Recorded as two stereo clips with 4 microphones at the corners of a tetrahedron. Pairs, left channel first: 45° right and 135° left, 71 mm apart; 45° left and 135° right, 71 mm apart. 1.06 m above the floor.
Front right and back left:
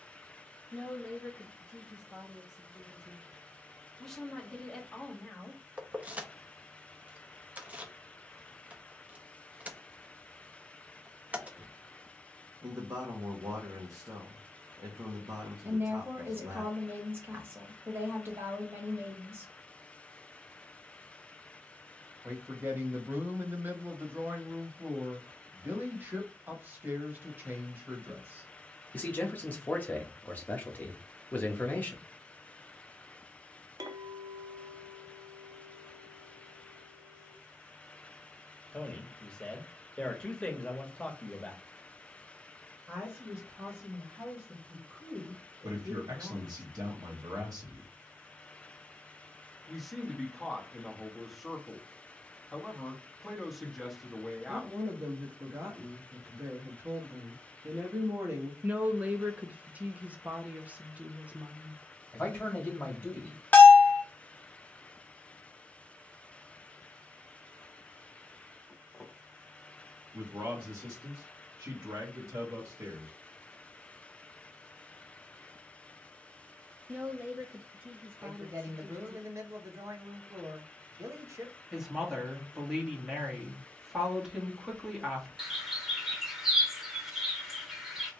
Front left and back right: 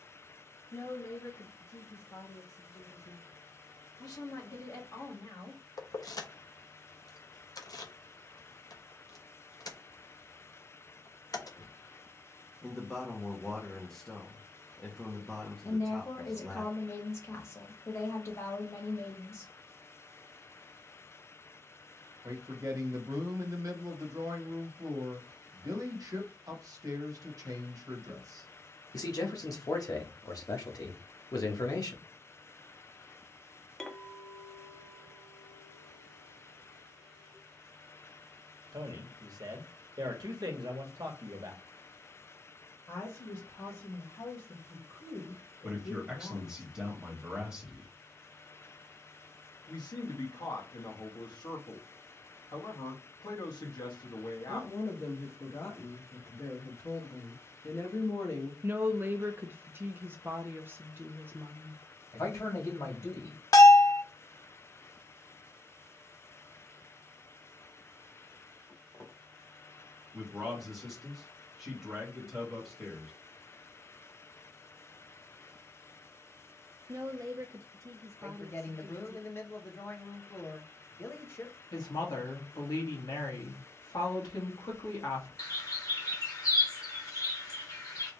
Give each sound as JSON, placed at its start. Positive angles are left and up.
{"t": 0.7, "sound": "a woman speaking", "azimuth_deg": 65, "distance_m": 0.8}
{"t": 4.0, "sound": "a woman speaking", "azimuth_deg": 35, "distance_m": 1.3}
{"t": 5.8, "sound": "keys jangling", "azimuth_deg": 65, "distance_m": 0.6}
{"t": 12.6, "sound": "a man speaking", "azimuth_deg": 125, "distance_m": 1.0}
{"t": 15.7, "sound": "a woman speaking", "azimuth_deg": 85, "distance_m": 1.3}
{"t": 22.2, "sound": "a man speaking", "azimuth_deg": -165, "distance_m": 1.1}
{"t": 28.9, "sound": "a man speaking", "azimuth_deg": 20, "distance_m": 1.0}
{"t": 33.8, "sound": "a clink", "azimuth_deg": 125, "distance_m": 0.5}
{"t": 38.7, "sound": "a man speaking", "azimuth_deg": -120, "distance_m": 1.0}
{"t": 42.9, "sound": "a woman speaking", "azimuth_deg": 85, "distance_m": 1.9}
{"t": 45.6, "sound": "a man speaking", "azimuth_deg": 145, "distance_m": 1.4}
{"t": 49.7, "sound": "a man speaking", "azimuth_deg": 45, "distance_m": 1.3}
{"t": 54.5, "sound": "a woman speaking", "azimuth_deg": 85, "distance_m": 1.3}
{"t": 58.6, "sound": "a woman speaking", "azimuth_deg": -170, "distance_m": 0.7}
{"t": 62.1, "sound": "a man speaking", "azimuth_deg": 25, "distance_m": 2.0}
{"t": 63.5, "sound": "a bell", "azimuth_deg": 20, "distance_m": 0.7}
{"t": 68.7, "sound": "footsteps", "azimuth_deg": 40, "distance_m": 2.5}
{"t": 70.1, "sound": "a man speaking", "azimuth_deg": 140, "distance_m": 1.4}
{"t": 76.9, "sound": "a woman speaking", "azimuth_deg": -165, "distance_m": 0.5}
{"t": 78.2, "sound": "a man speaking", "azimuth_deg": 95, "distance_m": 0.9}
{"t": 81.7, "sound": "a woman speaking", "azimuth_deg": 55, "distance_m": 1.7}
{"t": 85.4, "sound": "a bird", "azimuth_deg": 55, "distance_m": 1.3}